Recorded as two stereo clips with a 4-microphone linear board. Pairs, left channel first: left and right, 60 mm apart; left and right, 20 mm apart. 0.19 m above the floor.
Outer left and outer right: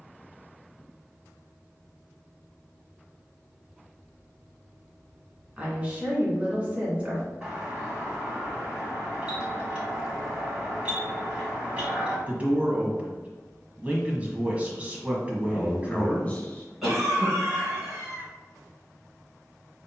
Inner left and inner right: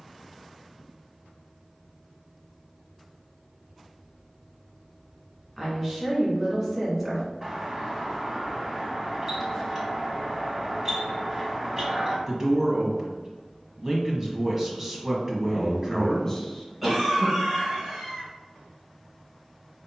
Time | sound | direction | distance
5.6 | a woman speaking | 20° right (ahead or behind) | 2 m
7.4 | a doorbell | 20° right (ahead or behind) | 2 m
12.3 | a man speaking | 25° right (ahead or behind) | 1.2 m
15.4 | a man speaking | 20° left (ahead or behind) | 1.2 m
16.8 | a cough | centre (ahead or behind) | 1.6 m